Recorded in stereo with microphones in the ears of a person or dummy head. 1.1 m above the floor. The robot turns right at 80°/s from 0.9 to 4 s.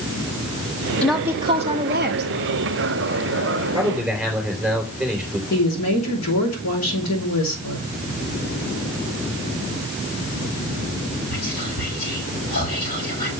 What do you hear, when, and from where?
1.0 s a woman speaking: 170° left, 0.7 m; by 2.2 s 90° right, 0.7 m
3.7 s a man speaking: 25° right (ahead or behind), 3.5 m; by 5.4 s centre (ahead or behind), 3.5 m
5.5 s a woman speaking: 85° left, 2.5 m
11.3 s whispering: 55° left (ahead or behind), 5 m